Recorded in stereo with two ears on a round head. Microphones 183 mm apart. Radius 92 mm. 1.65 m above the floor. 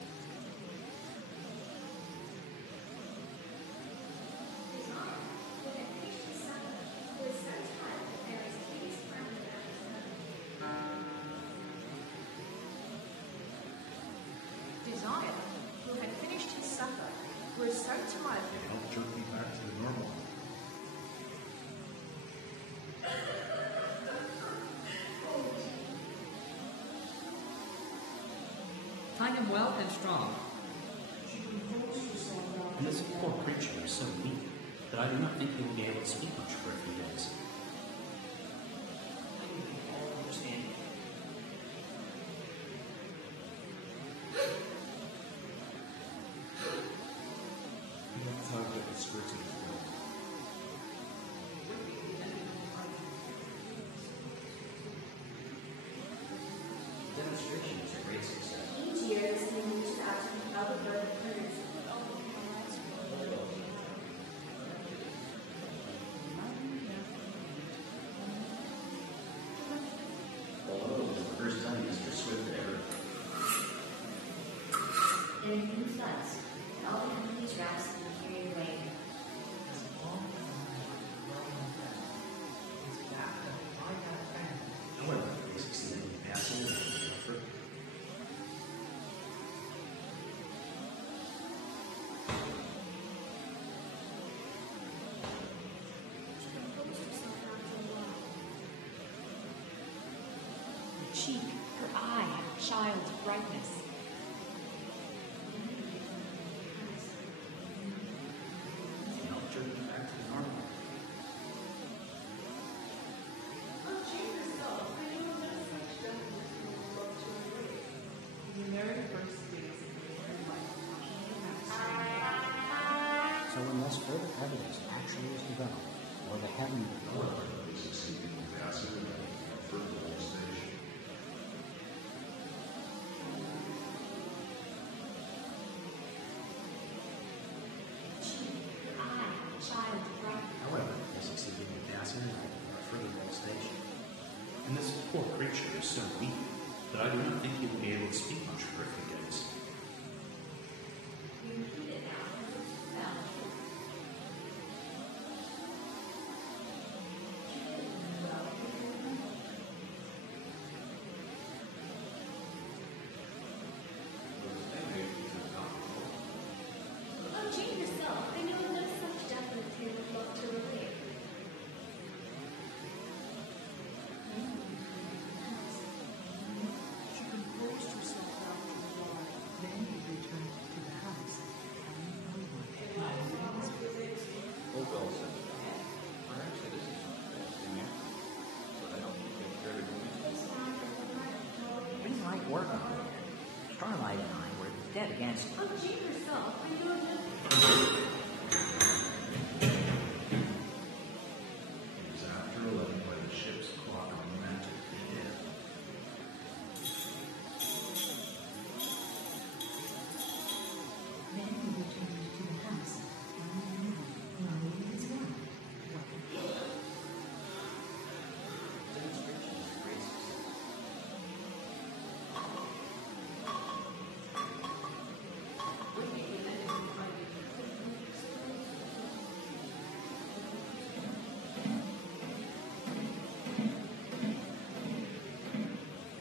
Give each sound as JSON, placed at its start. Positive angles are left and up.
{"t": 4.7, "sound": "a man speaking", "side_deg": 45, "distance_m": 2.5}
{"t": 10.6, "sound": "a guitar", "side_deg": 65, "distance_m": 1.0}
{"t": 14.8, "sound": "a man speaking", "side_deg": -85, "distance_m": 0.8}
{"t": 18.5, "sound": "a man speaking", "side_deg": 50, "distance_m": 0.7}
{"t": 23.0, "sound": "a giggle", "side_deg": 80, "distance_m": 2.5}
{"t": 29.2, "sound": "a man speaking", "side_deg": 50, "distance_m": 0.6}
{"t": 31.3, "sound": "a woman speaking", "side_deg": 15, "distance_m": 3.5}
{"t": 32.8, "sound": "a man speaking", "side_deg": -25, "distance_m": 0.7}
{"t": 39.4, "sound": "a man speaking", "side_deg": -25, "distance_m": 1.4}
{"t": 44.3, "sound": "a gasp", "side_deg": -45, "distance_m": 1.3}
{"t": 48.1, "sound": "a man speaking", "side_deg": 30, "distance_m": 0.7}
{"t": 51.6, "sound": "a woman speaking", "side_deg": 60, "distance_m": 1.1}
{"t": 57.1, "sound": "a man speaking", "side_deg": 40, "distance_m": 1.6}
{"t": 58.7, "sound": "a woman speaking", "side_deg": 55, "distance_m": 3.0}
{"t": 61.7, "sound": "a woman speaking", "side_deg": -30, "distance_m": 0.6}
{"t": 63.1, "sound": "a man speaking", "side_deg": 20, "distance_m": 1.0}
{"t": 66.1, "sound": "a woman speaking", "side_deg": -45, "distance_m": 1.0}
{"t": 70.7, "sound": "a man speaking", "side_deg": -5, "distance_m": 2.0}
{"t": 72.9, "sound": "cutlery clinking", "side_deg": -45, "distance_m": 1.5}
{"t": 75.4, "sound": "a woman speaking", "side_deg": -35, "distance_m": 1.9}
{"t": 79.7, "sound": "a woman speaking", "side_deg": -35, "distance_m": 1.4}
{"t": 85.0, "sound": "a man speaking", "side_deg": -55, "distance_m": 1.2}
{"t": 86.3, "sound": "dishes clattering", "side_deg": 15, "distance_m": 2.5}
{"t": 92.3, "sound": "a thud", "side_deg": -5, "distance_m": 1.9}
{"t": 96.4, "sound": "a woman speaking", "side_deg": -55, "distance_m": 0.9}
{"t": 101.0, "sound": "a woman speaking", "side_deg": -30, "distance_m": 0.6}
{"t": 105.4, "sound": "a woman speaking", "side_deg": 70, "distance_m": 3.0}
{"t": 109.2, "sound": "a man speaking", "side_deg": -75, "distance_m": 1.2}
{"t": 113.8, "sound": "a woman speaking", "side_deg": 55, "distance_m": 3.0}
{"t": 118.5, "sound": "a woman speaking", "side_deg": -65, "distance_m": 0.8}
{"t": 121.7, "sound": "a trumpet", "side_deg": -15, "distance_m": 1.0}
{"t": 123.5, "sound": "a man speaking", "side_deg": 20, "distance_m": 0.5}
{"t": 127.0, "sound": "a man speaking", "side_deg": 65, "distance_m": 1.4}
{"t": 133.2, "sound": "a piano", "side_deg": -15, "distance_m": 1.0}
{"t": 138.1, "sound": "a woman speaking", "side_deg": -35, "distance_m": 1.1}
{"t": 140.6, "sound": "a man speaking", "side_deg": 65, "distance_m": 0.8}
{"t": 144.7, "sound": "a man speaking", "side_deg": -35, "distance_m": 1.0}
{"t": 151.4, "sound": "a woman speaking", "side_deg": 85, "distance_m": 1.9}
{"t": 157.4, "sound": "a woman speaking", "side_deg": 60, "distance_m": 1.9}
{"t": 164.4, "sound": "a man speaking", "side_deg": 55, "distance_m": 2.0}
{"t": 167.3, "sound": "a woman speaking", "side_deg": 35, "distance_m": 1.1}
{"t": 174.2, "sound": "a woman speaking", "side_deg": 45, "distance_m": 2.5}
{"t": 177.1, "sound": "a woman speaking", "side_deg": 75, "distance_m": 0.6}
{"t": 179.6, "sound": "a woman speaking", "side_deg": -10, "distance_m": 0.5}
{"t": 182.7, "sound": "a man speaking", "side_deg": 75, "distance_m": 2.5}
{"t": 184.7, "sound": "a man speaking", "side_deg": 0, "distance_m": 0.9}
{"t": 190.2, "sound": "a woman speaking", "side_deg": -10, "distance_m": 2.5}
{"t": 192.0, "sound": "a man speaking", "side_deg": 10, "distance_m": 0.6}
{"t": 195.6, "sound": "a woman speaking", "side_deg": 80, "distance_m": 0.7}
{"t": 197.3, "sound": "a bell", "side_deg": -35, "distance_m": 1.0}
{"t": 202.0, "sound": "a man speaking", "side_deg": -55, "distance_m": 0.8}
{"t": 206.8, "sound": "a clink", "side_deg": 35, "distance_m": 0.9}
{"t": 211.3, "sound": "a woman speaking", "side_deg": -25, "distance_m": 0.9}
{"t": 216.3, "sound": "breathing", "side_deg": 40, "distance_m": 2.5}
{"t": 218.8, "sound": "a man speaking", "side_deg": -55, "distance_m": 0.9}
{"t": 222.3, "sound": "knocking", "side_deg": 0, "distance_m": 0.7}
{"t": 225.9, "sound": "a woman speaking", "side_deg": 65, "distance_m": 1.4}
{"t": 231.0, "sound": "a rattle", "side_deg": -35, "distance_m": 1.4}